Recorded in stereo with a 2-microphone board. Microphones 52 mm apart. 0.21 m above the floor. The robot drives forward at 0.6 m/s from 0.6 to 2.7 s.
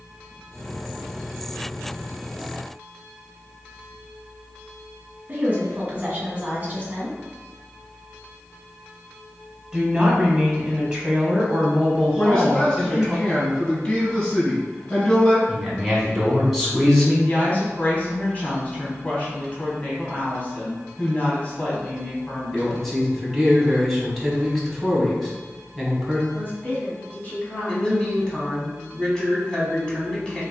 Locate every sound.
5.3 s a woman speaking: 30° right (ahead or behind), 1.9 m
9.7 s a woman speaking: 10° right (ahead or behind), 1.0 m
12.2 s a man speaking: 40° left (ahead or behind), 1.9 m
15.5 s a man speaking: 5° right (ahead or behind), 1.5 m
17.2 s a woman speaking: 30° left (ahead or behind), 1.1 m
22.5 s a man speaking: centre (ahead or behind), 1.3 m
26.3 s a woman speaking: 35° left (ahead or behind), 1.4 m
27.7 s a woman speaking: 15° left (ahead or behind), 1.2 m